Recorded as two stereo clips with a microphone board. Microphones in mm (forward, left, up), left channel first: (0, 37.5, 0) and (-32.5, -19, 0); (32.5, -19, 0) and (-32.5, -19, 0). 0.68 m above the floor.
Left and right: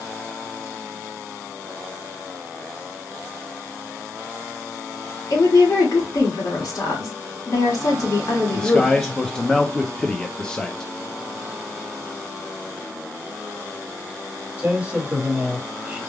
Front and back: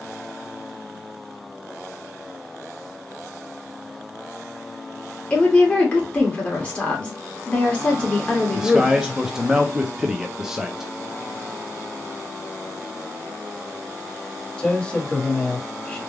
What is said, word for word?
It would be a very good thing for the Rostovs. They are said to be utterly ruined. The sky is supposed to melt with pity at the sight. Joseph Governor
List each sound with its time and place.
5.3 s a woman speaking: 70° left, 1.7 m
8.5 s a man speaking: 115° left, 0.5 m
14.6 s a man speaking: 65° right, 1.1 m